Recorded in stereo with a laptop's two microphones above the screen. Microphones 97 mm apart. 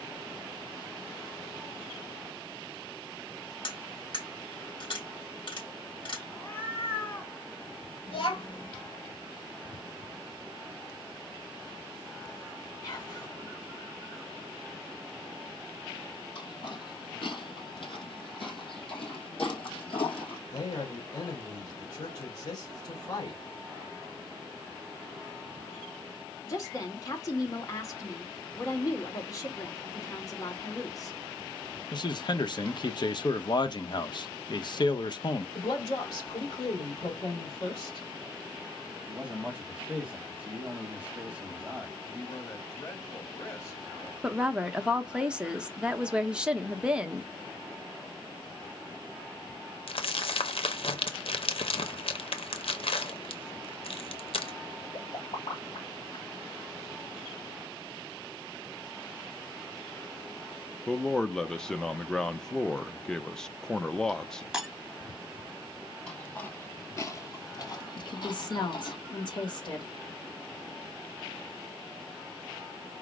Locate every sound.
3.6 s cutlery clinking: 55° left (ahead or behind), 3.5 m
6.3 s a cat meowing: 25° left (ahead or behind), 2 m
8.1 s a child speaking: 60° left (ahead or behind), 1.6 m
12.8 s whispering: 45° left (ahead or behind), 3 m
16.4 s footsteps: 50° left (ahead or behind), 1.5 m; by 20.4 s 60° left (ahead or behind), 3.5 m
20.5 s a man speaking: 45° left (ahead or behind), 3 m
26.4 s a woman speaking: 35° left (ahead or behind), 1.7 m
31.9 s a man speaking: 50° left (ahead or behind), 0.9 m
35.5 s a woman speaking: 45° left (ahead or behind), 3 m
39.1 s a man speaking: 5° right (ahead or behind), 1.2 m
42.0 s a man speaking: 35° left (ahead or behind), 2.5 m
44.2 s a woman speaking: 10° right (ahead or behind), 0.8 m
49.9 s crumpling: 70° left (ahead or behind), 0.6 m
54.9 s a pop: 70° left (ahead or behind), 1.4 m
60.9 s a man speaking: 5° left (ahead or behind), 0.6 m
64.5 s breaking glass: centre (ahead or behind), 1.5 m
66.1 s footsteps: 5° left (ahead or behind), 1.1 m; by 69.0 s 55° left (ahead or behind), 1.9 m
68.0 s a woman speaking: 50° left (ahead or behind), 1.6 m